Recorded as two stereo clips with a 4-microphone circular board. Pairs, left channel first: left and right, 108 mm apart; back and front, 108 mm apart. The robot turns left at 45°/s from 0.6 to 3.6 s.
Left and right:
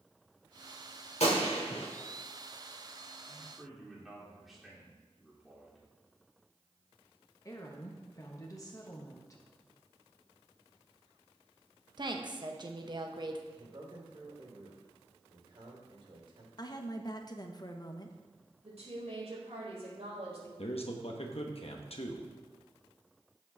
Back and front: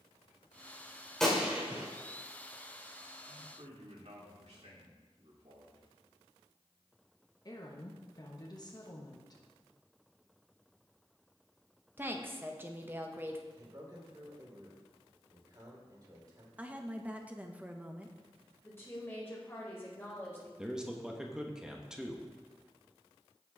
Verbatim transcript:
I'm afraid you would not understand, he replied. Aaron founded a settlement. Thanks, said Jimmie Dale gravely. Had broken through a roof and come into a temple. I had my back to them for a moment. The two major parties acknowledged. Theirs looked like a good camp, too.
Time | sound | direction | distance
1.2 | a gunshot | 95° left | 2 m
3.3 | a man speaking | 15° left | 3 m
7.5 | a woman speaking | 140° left | 1.2 m
12.0 | a woman speaking | 65° right | 1.0 m
13.5 | a man speaking | 50° right | 3 m
16.6 | a woman speaking | 70° left | 0.8 m
18.6 | a woman speaking | 110° right | 4 m
20.6 | a man speaking | 85° left | 1.1 m